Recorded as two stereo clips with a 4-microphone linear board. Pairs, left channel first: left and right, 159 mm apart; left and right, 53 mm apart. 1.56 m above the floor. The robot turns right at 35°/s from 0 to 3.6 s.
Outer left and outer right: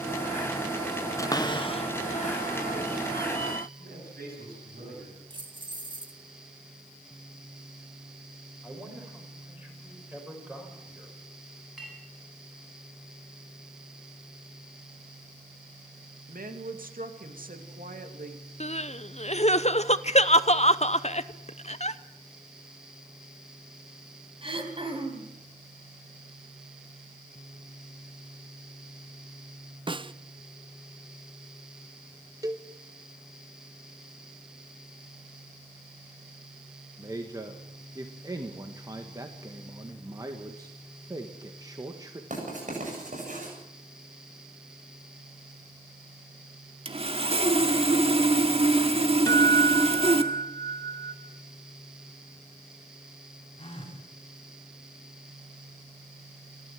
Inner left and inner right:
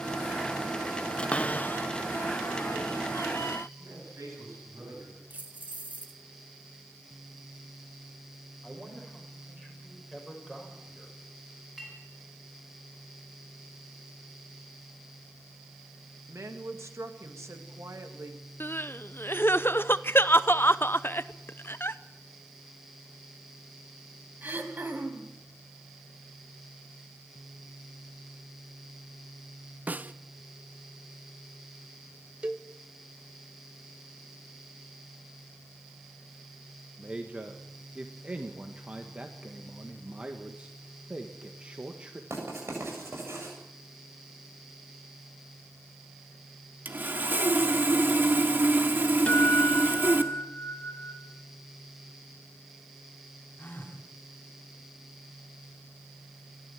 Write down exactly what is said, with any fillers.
wonder how we ever got here. Manuel struck and said quietly, "Oh, God." Major, if anyone tries that game on in my woods, they get short shrift.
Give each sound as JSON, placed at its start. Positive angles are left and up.
{"t": 1.2, "sound": "a cupboard door", "side_deg": 20, "distance_m": 1.0}
{"t": 3.8, "sound": "a man speaking", "side_deg": -85, "distance_m": 9.0}
{"t": 5.3, "sound": "keys jangling", "side_deg": -30, "distance_m": 2.0}
{"t": 8.6, "sound": "a man speaking", "side_deg": -10, "distance_m": 6.5}
{"t": 11.8, "sound": "a clink", "side_deg": -5, "distance_m": 8.5}
{"t": 16.3, "sound": "a woman speaking", "side_deg": -70, "distance_m": 2.5}
{"t": 18.6, "sound": "crying", "side_deg": 45, "distance_m": 0.7}
{"t": 24.4, "sound": "throat clearing", "side_deg": -35, "distance_m": 3.0}
{"t": 29.9, "sound": "a snare drum", "side_deg": -35, "distance_m": 0.7}
{"t": 32.4, "sound": "a cowbell", "side_deg": -25, "distance_m": 1.0}
{"t": 37.0, "sound": "a man speaking", "side_deg": -25, "distance_m": 1.5}
{"t": 42.3, "sound": "writing", "side_deg": -55, "distance_m": 8.0}
{"t": 46.9, "sound": "sawing", "side_deg": -40, "distance_m": 1.8}
{"t": 49.3, "sound": "a guitar", "side_deg": 25, "distance_m": 3.5}
{"t": 53.6, "sound": "a phone buzzing", "side_deg": 35, "distance_m": 4.5}